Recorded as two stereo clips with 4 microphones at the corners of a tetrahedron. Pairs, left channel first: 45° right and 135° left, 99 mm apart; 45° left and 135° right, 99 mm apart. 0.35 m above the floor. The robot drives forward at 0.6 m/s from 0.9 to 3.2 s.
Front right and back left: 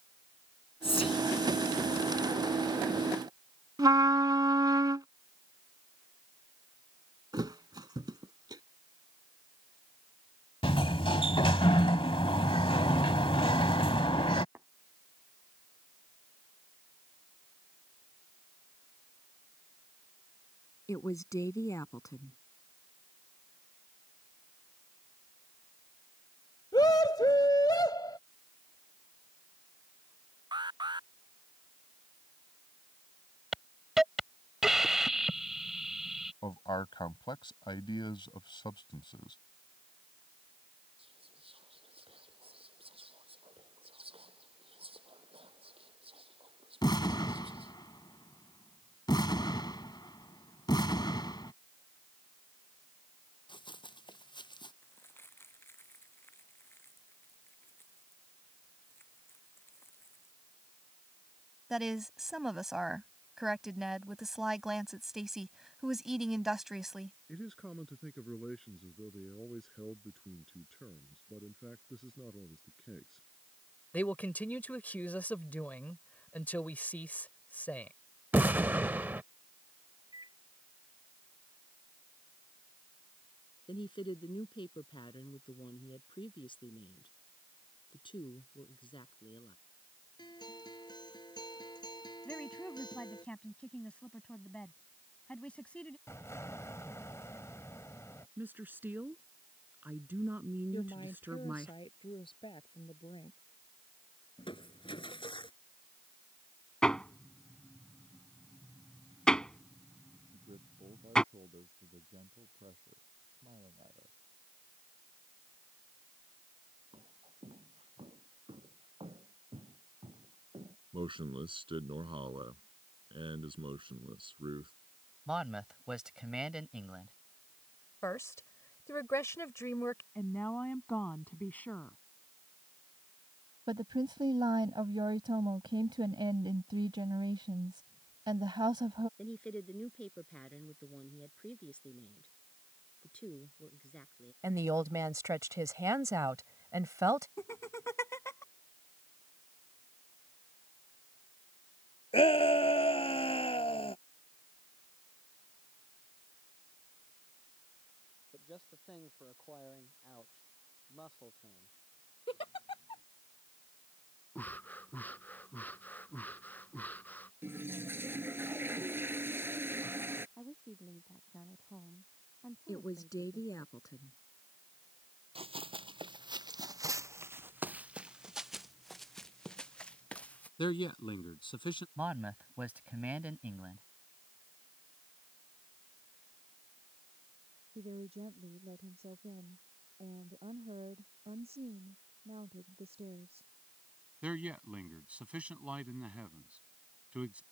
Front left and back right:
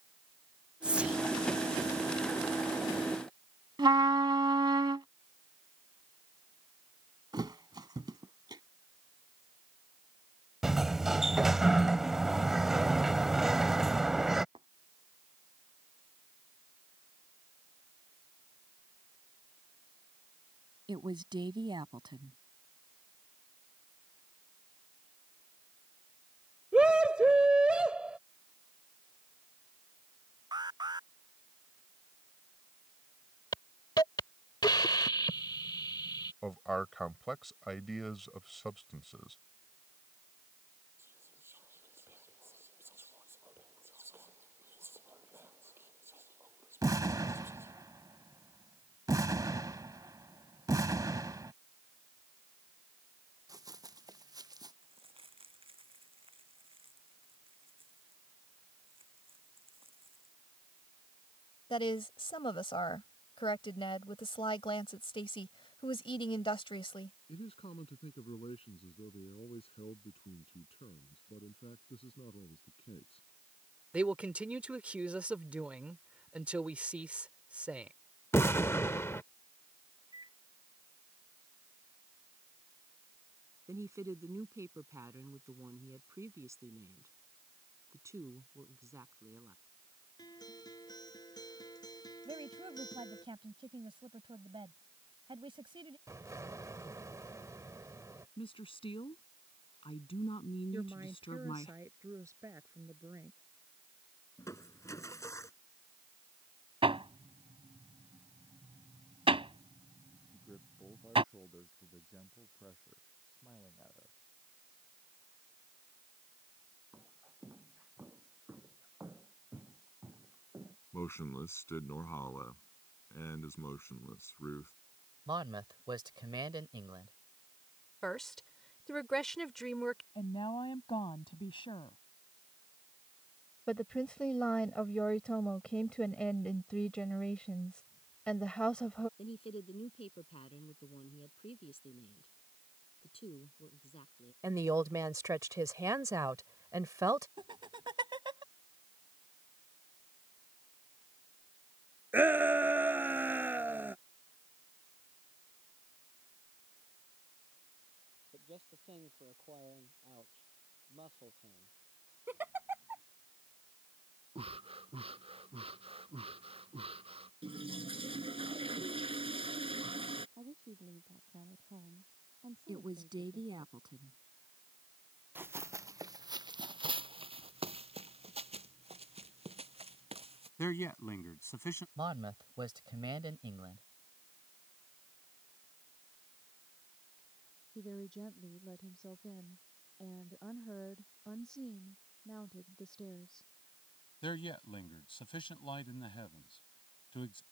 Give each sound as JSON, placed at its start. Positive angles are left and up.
{"t": 0.8, "sound": "whispering", "azimuth_deg": -55}
{"t": 3.8, "sound": "a trumpet", "azimuth_deg": -175}
{"t": 7.3, "sound": "a thud", "azimuth_deg": 180}
{"t": 10.6, "sound": "a sliding door", "azimuth_deg": -50}
{"t": 14.6, "sound": "tapping", "azimuth_deg": -160}
{"t": 20.9, "sound": "a woman speaking", "azimuth_deg": -100}
{"t": 26.7, "sound": "a scream", "azimuth_deg": -60}
{"t": 30.5, "sound": "an alarm", "azimuth_deg": 180}
{"t": 33.5, "sound": "a hiss", "azimuth_deg": 50}
{"t": 36.4, "sound": "a man speaking", "azimuth_deg": -45}
{"t": 41.0, "sound": "whispering", "azimuth_deg": 155}
{"t": 46.8, "sound": "an explosion", "azimuth_deg": -85}
{"t": 53.5, "sound": "running footsteps", "azimuth_deg": -85}
{"t": 54.8, "sound": "crumpling", "azimuth_deg": -110}
{"t": 61.7, "sound": "a woman speaking", "azimuth_deg": 50}
{"t": 67.3, "sound": "a man speaking", "azimuth_deg": 40}
{"t": 73.9, "sound": "a man speaking", "azimuth_deg": -80}
{"t": 78.3, "sound": "an explosion", "azimuth_deg": 80}
{"t": 80.1, "sound": "a microwave", "azimuth_deg": 180}
{"t": 83.7, "sound": "a woman speaking", "azimuth_deg": -75}
{"t": 90.2, "sound": "a guitar", "azimuth_deg": 0}
{"t": 92.2, "sound": "a woman speaking", "azimuth_deg": -120}
{"t": 96.1, "sound": "an explosion", "azimuth_deg": -90}
{"t": 98.4, "sound": "a woman speaking", "azimuth_deg": 65}
{"t": 100.7, "sound": "a woman speaking", "azimuth_deg": -75}
{"t": 104.4, "sound": "crushing", "azimuth_deg": -15}
{"t": 106.8, "sound": "hammering", "azimuth_deg": -125}
{"t": 110.2, "sound": "a man speaking", "azimuth_deg": 135}
{"t": 116.9, "sound": "footsteps", "azimuth_deg": 150}
{"t": 120.9, "sound": "a man speaking", "azimuth_deg": 110}
{"t": 125.3, "sound": "a man speaking", "azimuth_deg": -145}
{"t": 128.0, "sound": "a woman speaking", "azimuth_deg": -40}
{"t": 130.2, "sound": "a woman speaking", "azimuth_deg": 25}
{"t": 133.7, "sound": "a woman speaking", "azimuth_deg": 120}
{"t": 139.2, "sound": "a woman speaking", "azimuth_deg": 35}
{"t": 144.4, "sound": "a woman speaking", "azimuth_deg": 180}
{"t": 147.4, "sound": "laughter", "azimuth_deg": -105}
{"t": 152.1, "sound": "a shout", "azimuth_deg": -65}
{"t": 158.3, "sound": "a man speaking", "azimuth_deg": -130}
{"t": 162.3, "sound": "a giggle", "azimuth_deg": -70}
{"t": 164.3, "sound": "breathing", "azimuth_deg": -120}
{"t": 167.4, "sound": "a toilet flushing", "azimuth_deg": -160}
{"t": 170.4, "sound": "a woman speaking", "azimuth_deg": -125}
{"t": 172.7, "sound": "a woman speaking", "azimuth_deg": -100}
{"t": 175.3, "sound": "running footsteps", "azimuth_deg": 155}
{"t": 180.6, "sound": "a man speaking", "azimuth_deg": -15}
{"t": 182.0, "sound": "a man speaking", "azimuth_deg": -155}
{"t": 187.8, "sound": "a woman speaking", "azimuth_deg": 130}
{"t": 194.2, "sound": "a man speaking", "azimuth_deg": 60}